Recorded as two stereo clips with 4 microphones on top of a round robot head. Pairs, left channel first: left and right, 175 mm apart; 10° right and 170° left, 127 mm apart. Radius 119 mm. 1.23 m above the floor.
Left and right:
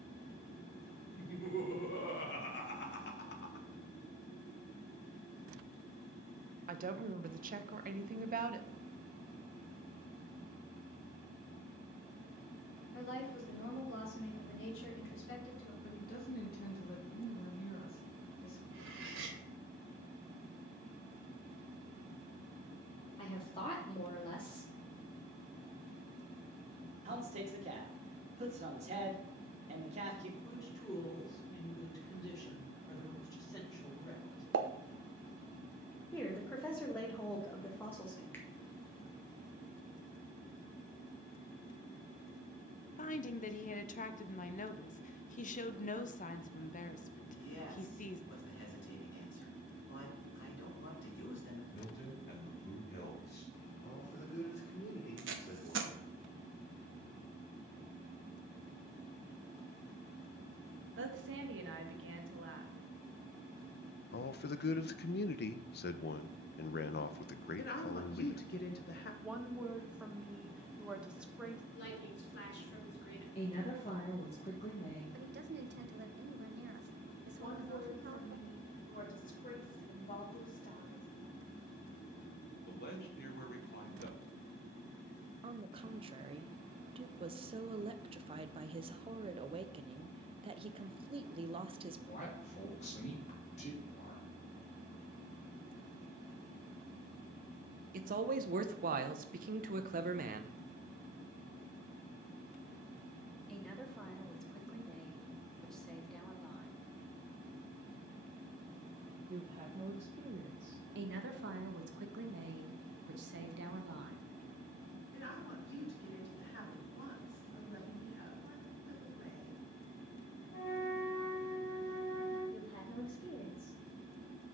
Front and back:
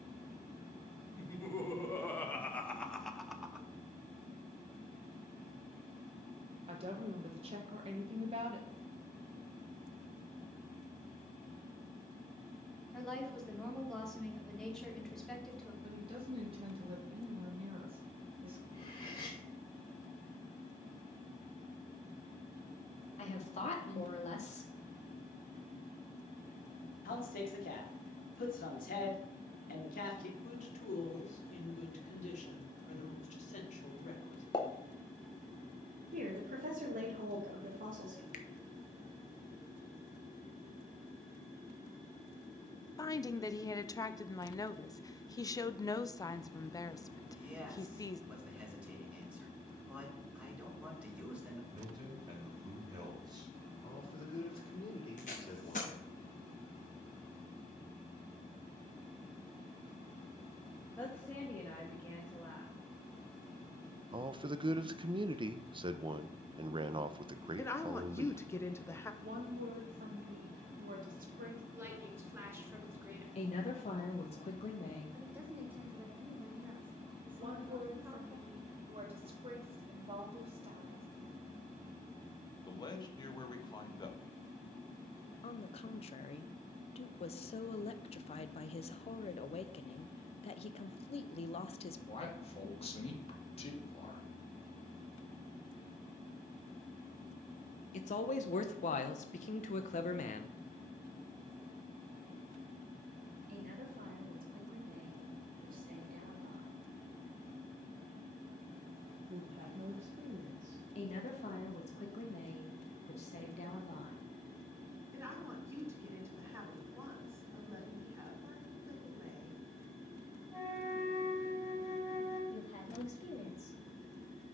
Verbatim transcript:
I don't remember the check or anything about it. Her life was the normal blossoming of a nature introspective to a... But he doesn't intend to live anywhere near us. I have thought, more or less. Alex takes the cap, puts it on his head, and the cap... The good tools in good condition are the most essential requisite. Here, the professor laid hold of the fossil skin. Finding that he had attracted my notice, he showed no signs of embarrassment. Yes, he seized was the hesitating answer. But I don't want to use them. Milton and the Blue Hills. All for the good of the community, said the boy. Both Sandy and I began to laugh. All for the good of the community, said one, and ran off with a great And I want you leap. to get into the hat. One word from me. You are disgraced. Lightnings flashed from his grin. Another fire was quickly made. But he doesn't intend to live anywhere near us. One word from me. You are disgraced and involved with stars. The ledge near where we climbed up. On the contrary, Duke was so electrified by his horrid awakening that he completely lost his... Black folks ain't particular. It's always worthwhile speaking to a clever man. Another fire was quickly made, which saved our lives. We've had no experience. Another fire was quickly made, which saved our lives. And I want you to get into the habit at once of letting me have one little way. You've had no experience.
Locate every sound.
1.2 s laughter: 60° left, 2.5 m; by 3.7 s 90° left, 1.3 m
6.7 s a woman speaking: 130° right, 0.8 m
12.9 s a woman speaking: 80° left, 2.5 m
15.8 s a woman speaking: 125° left, 1.6 m
18.7 s cutlery clinking: 75° right, 1.5 m
23.2 s a woman speaking: 25° left, 2.5 m
27.1 s a man speaking: 30° right, 1.6 m
30.4 s a woman speaking: 15° left, 2.5 m
34.5 s a pop: 70° right, 0.7 m
36.1 s a woman speaking: 170° left, 1.6 m
38.3 s a finger snap: 10° left, 1.0 m
43.0 s a woman speaking: 55° left, 0.7 m
47.2 s a man speaking: 90° left, 4 m
51.7 s a man speaking: 115° left, 3.5 m
53.8 s a man speaking: 35° left, 3.5 m
55.2 s tape being pulled: 60° right, 0.8 m
61.0 s a woman speaking: 85° right, 1.6 m
64.1 s a man speaking: 120° left, 0.6 m
67.6 s a woman speaking: 65° left, 0.8 m
69.2 s a woman speaking: 175° right, 1.5 m
71.7 s a woman speaking: 100° left, 4 m
73.3 s a woman speaking: 30° left, 1.2 m
75.1 s a woman speaking: 110° right, 1.1 m
77.4 s a woman speaking: 130° left, 3 m
82.7 s a man speaking: 50° left, 1.5 m
85.4 s a woman speaking: 35° right, 0.6 m
92.1 s a man speaking: 35° left, 2 m
97.9 s a man speaking: 45° right, 0.7 m
103.5 s a woman speaking: 175° left, 2 m
109.3 s a woman speaking: 145° right, 1.1 m
111.0 s a woman speaking: 60° right, 1.2 m
115.1 s a woman speaking: 100° left, 4 m
120.5 s a flute: 100° left, 4 m
122.5 s a woman speaking: 25° left, 2.5 m